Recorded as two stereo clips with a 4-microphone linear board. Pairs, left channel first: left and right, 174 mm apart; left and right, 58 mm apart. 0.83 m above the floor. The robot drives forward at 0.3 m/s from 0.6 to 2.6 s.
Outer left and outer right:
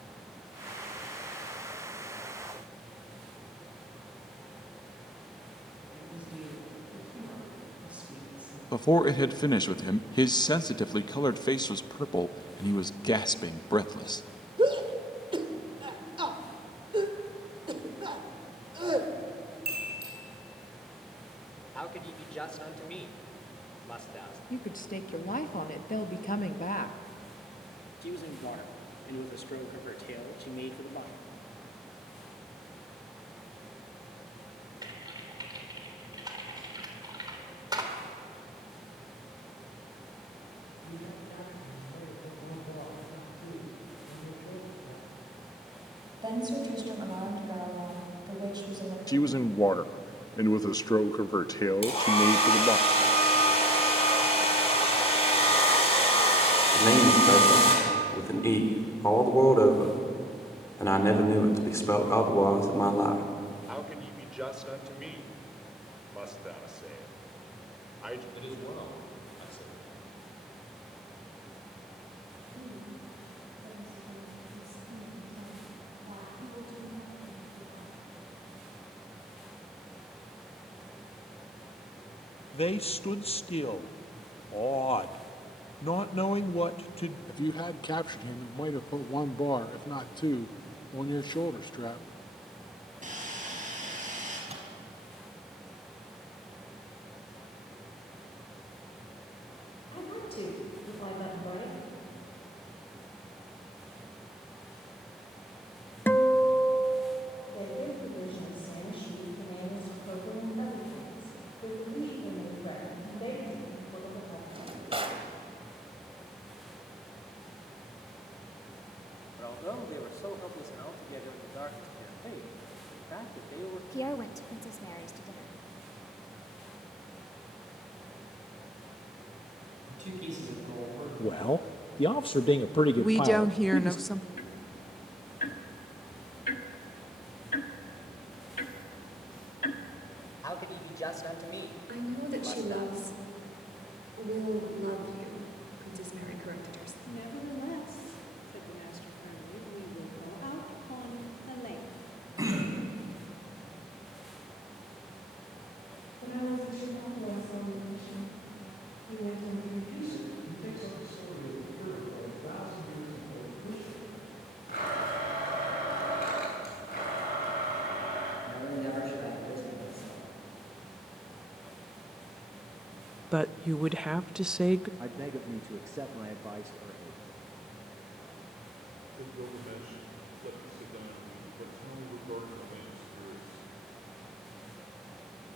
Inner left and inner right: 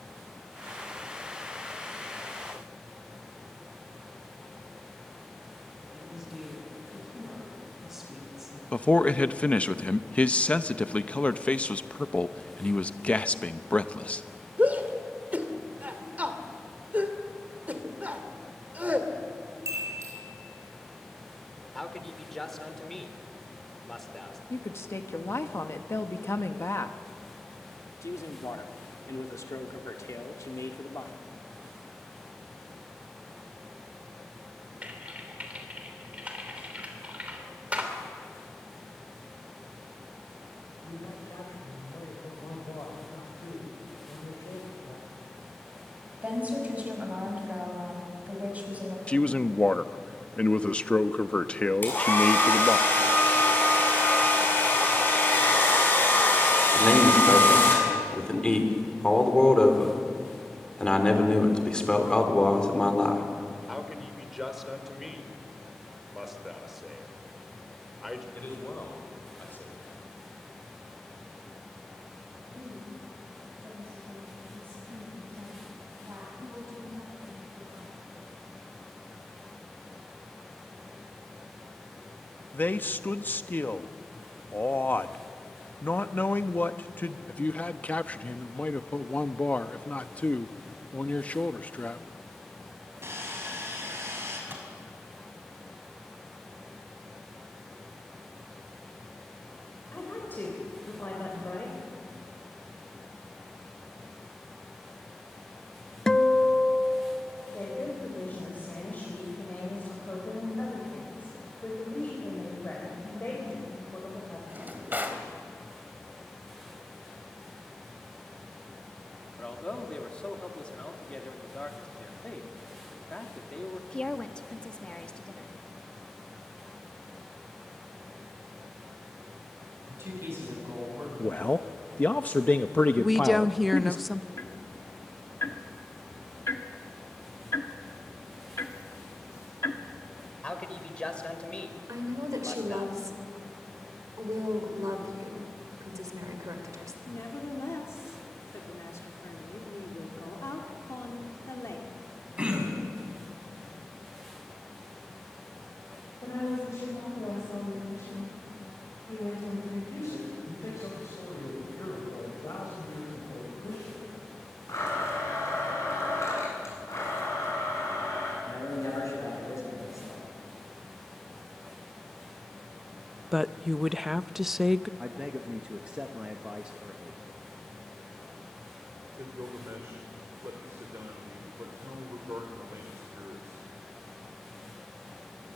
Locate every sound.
5.9 s a woman speaking: 5° right (ahead or behind), 5.5 m
8.7 s a man speaking: 25° left (ahead or behind), 0.7 m
14.6 s a shout: 30° right (ahead or behind), 2.5 m
19.6 s a chime: 65° right (ahead or behind), 7 m
21.8 s a man speaking: 5° left (ahead or behind), 2.5 m
24.5 s a woman speaking: 50° left (ahead or behind), 1.3 m
28.0 s a man speaking: 65° left (ahead or behind), 2 m
34.8 s typing on a keyboard: 25° right (ahead or behind), 3.5 m
40.8 s a man speaking: 80° left, 3 m
46.2 s a woman speaking: 25° right (ahead or behind), 6 m
49.1 s a man speaking: 20° left (ahead or behind), 0.8 m
51.8 s a hair dryer: 35° left (ahead or behind), 6.5 m
56.8 s a man speaking: 15° left (ahead or behind), 3 m
63.7 s a man speaking: 5° right (ahead or behind), 2.5 m
68.3 s a man speaking: 35° left (ahead or behind), 4 m
72.5 s a woman speaking: 40° right (ahead or behind), 4.5 m
76.4 s a woman speaking: 60° right (ahead or behind), 9 m
82.5 s a man speaking: 35° left (ahead or behind), 0.8 m
87.3 s a man speaking: 25° left (ahead or behind), 0.7 m
93.0 s sawing: 45° right (ahead or behind), 5.5 m
94.5 s a microwave: 40° right (ahead or behind), 4.5 m
99.9 s a woman speaking: 35° left (ahead or behind), 3.5 m
106.1 s a guitar: 10° left (ahead or behind), 0.6 m
107.5 s a woman speaking: 30° left (ahead or behind), 4.5 m
114.5 s a drawer: 35° right (ahead or behind), 2.5 m
119.4 s a man speaking: 20° left (ahead or behind), 2 m
123.9 s a woman speaking: 20° left (ahead or behind), 1.6 m
129.9 s a man speaking: 45° right (ahead or behind), 7 m
131.2 s a man speaking: 30° left (ahead or behind), 0.6 m
133.0 s a woman speaking: centre (ahead or behind), 0.7 m
134.4 s ticking: 55° left (ahead or behind), 1.3 m
140.4 s a man speaking: 20° left (ahead or behind), 2.5 m
141.9 s a woman speaking: 75° right (ahead or behind), 3.5 m
147.1 s a woman speaking: 55° left (ahead or behind), 2.5 m
152.4 s throat clearing: 20° right (ahead or behind), 4 m
156.2 s a woman speaking: 60° left (ahead or behind), 5 m
159.9 s a man speaking: 65° left (ahead or behind), 4.5 m
164.7 s a blender: 60° left (ahead or behind), 8 m
168.4 s a man speaking: 65° left (ahead or behind), 8.5 m
173.3 s a woman speaking: 5° right (ahead or behind), 0.5 m
175.0 s a man speaking: 15° right (ahead or behind), 0.9 m
179.1 s a man speaking: 55° right (ahead or behind), 2.5 m